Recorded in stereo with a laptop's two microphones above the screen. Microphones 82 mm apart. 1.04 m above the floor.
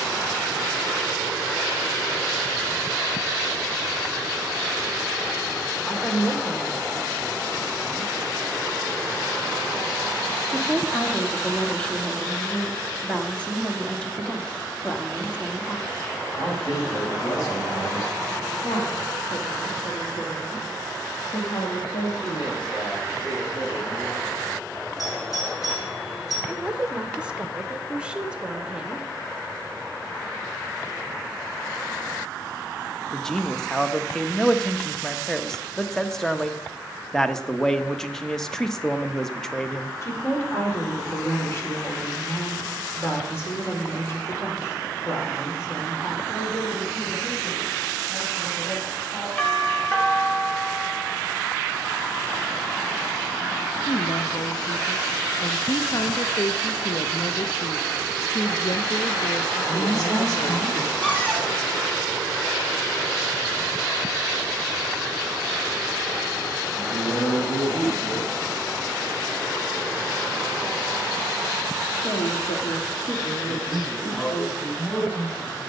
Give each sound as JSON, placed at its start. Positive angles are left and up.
{"t": 5.8, "sound": "a woman speaking", "side_deg": 20, "distance_m": 1.0}
{"t": 10.5, "sound": "a woman speaking", "side_deg": 15, "distance_m": 1.9}
{"t": 16.4, "sound": "a man speaking", "side_deg": 45, "distance_m": 4.5}
{"t": 18.6, "sound": "a woman speaking", "side_deg": 75, "distance_m": 1.8}
{"t": 22.2, "sound": "a woman speaking", "side_deg": 80, "distance_m": 5.5}
{"t": 25.0, "sound": "a doorbell", "side_deg": 50, "distance_m": 4.0}
{"t": 26.5, "sound": "a woman speaking", "side_deg": -10, "distance_m": 0.7}
{"t": 33.1, "sound": "a man speaking", "side_deg": 5, "distance_m": 0.9}
{"t": 40.0, "sound": "a woman speaking", "side_deg": 35, "distance_m": 3.5}
{"t": 46.3, "sound": "a woman speaking", "side_deg": 25, "distance_m": 3.5}
{"t": 49.4, "sound": "a doorbell", "side_deg": 20, "distance_m": 1.3}
{"t": 53.9, "sound": "a woman speaking", "side_deg": 60, "distance_m": 0.6}
{"t": 59.7, "sound": "a woman speaking", "side_deg": 50, "distance_m": 2.5}
{"t": 61.0, "sound": "a cupboard door", "side_deg": 15, "distance_m": 2.0}
{"t": 66.8, "sound": "a man speaking", "side_deg": 40, "distance_m": 5.5}
{"t": 72.0, "sound": "a woman speaking", "side_deg": 60, "distance_m": 1.8}
{"t": 73.5, "sound": "a man speaking", "side_deg": 25, "distance_m": 4.5}